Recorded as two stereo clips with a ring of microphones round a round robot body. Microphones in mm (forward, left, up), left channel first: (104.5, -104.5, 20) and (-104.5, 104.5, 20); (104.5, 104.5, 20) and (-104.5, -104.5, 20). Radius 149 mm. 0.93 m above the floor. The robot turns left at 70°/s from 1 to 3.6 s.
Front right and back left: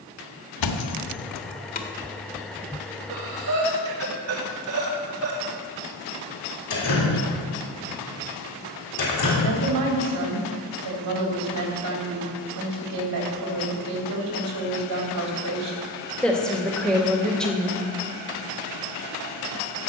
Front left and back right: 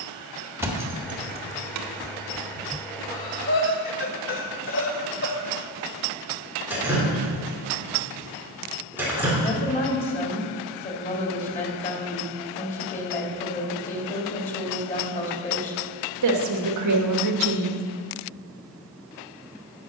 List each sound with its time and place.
0.6 s a thud: 55° right, 1.3 m; by 1.9 s 115° right, 1.3 m
3.1 s breathing: 130° left, 2.0 m; by 5.4 s 95° left, 2.0 m
6.7 s dripping: 50° right, 3 m
9.4 s a woman speaking: 110° left, 3 m
16.2 s a woman speaking: 130° right, 1.7 m